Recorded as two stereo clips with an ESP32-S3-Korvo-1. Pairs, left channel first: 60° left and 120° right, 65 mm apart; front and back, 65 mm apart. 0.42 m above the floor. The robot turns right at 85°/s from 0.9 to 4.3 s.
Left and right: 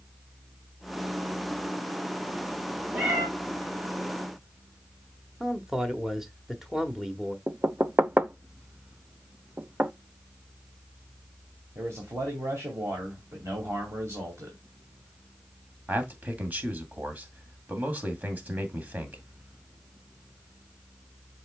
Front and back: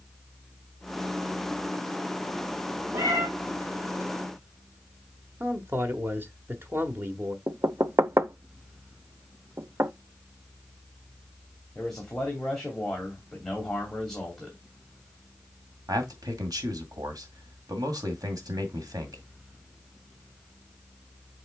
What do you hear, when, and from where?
2.9 s a cat meowing: 150° left, 4.5 m; by 3.3 s straight behind, 4.5 m
5.4 s a man speaking: 160° left, 1.3 m
7.5 s knocking: 175° right, 0.6 m
11.8 s a man speaking: 85° right, 2.5 m
15.9 s a man speaking: 175° left, 2 m